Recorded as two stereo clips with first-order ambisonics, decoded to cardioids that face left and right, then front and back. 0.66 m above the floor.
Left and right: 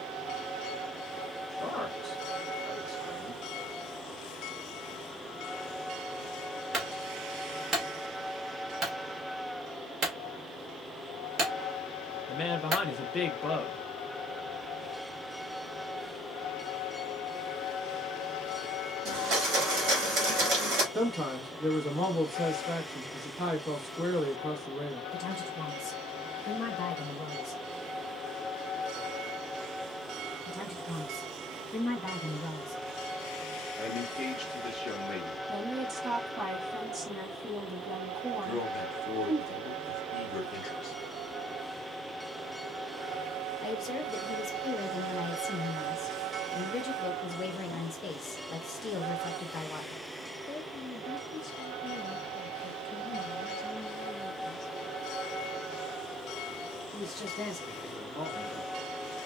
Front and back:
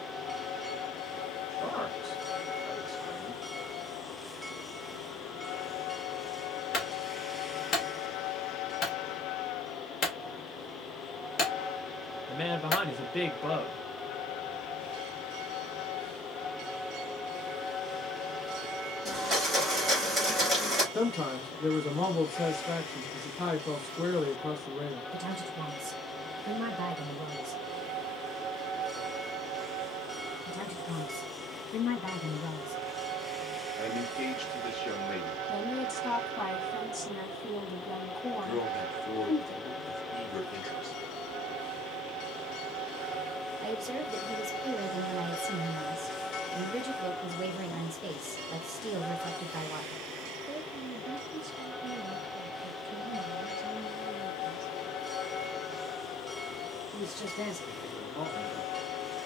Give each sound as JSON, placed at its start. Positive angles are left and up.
{"t": 1.5, "sound": "a man speaking", "azimuth_deg": 40, "distance_m": 0.7}
{"t": 6.7, "sound": "a clunk", "azimuth_deg": -45, "distance_m": 1.1}
{"t": 12.3, "sound": "a woman speaking", "azimuth_deg": 60, "distance_m": 0.5}
{"t": 19.1, "sound": "a blender", "azimuth_deg": -95, "distance_m": 1.3}
{"t": 20.9, "sound": "a man speaking", "azimuth_deg": -25, "distance_m": 0.8}
{"t": 25.1, "sound": "a woman speaking", "azimuth_deg": 160, "distance_m": 0.9}
{"t": 30.4, "sound": "a woman speaking", "azimuth_deg": -10, "distance_m": 0.6}
{"t": 33.8, "sound": "a man speaking", "azimuth_deg": 30, "distance_m": 1.0}
{"t": 35.5, "sound": "a woman speaking", "azimuth_deg": -40, "distance_m": 1.0}
{"t": 38.4, "sound": "a man speaking", "azimuth_deg": 45, "distance_m": 0.8}
{"t": 43.6, "sound": "a woman speaking", "azimuth_deg": 130, "distance_m": 0.7}
{"t": 50.5, "sound": "a woman speaking", "azimuth_deg": 145, "distance_m": 0.8}
{"t": 56.9, "sound": "a man speaking", "azimuth_deg": -20, "distance_m": 1.2}